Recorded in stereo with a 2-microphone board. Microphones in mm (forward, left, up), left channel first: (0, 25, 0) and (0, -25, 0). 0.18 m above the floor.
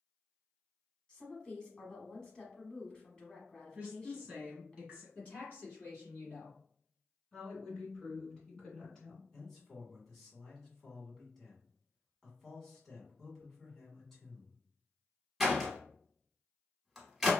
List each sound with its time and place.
1.1 s a woman speaking: 20° left (ahead or behind), 1.1 m
3.8 s a woman speaking: 20° right (ahead or behind), 1.6 m
5.2 s a woman speaking: 30° left (ahead or behind), 1.8 m
7.3 s a woman speaking: 15° left (ahead or behind), 1.7 m
9.3 s a man speaking: 5° left (ahead or behind), 1.3 m
15.4 s a door slam: 5° right (ahead or behind), 0.8 m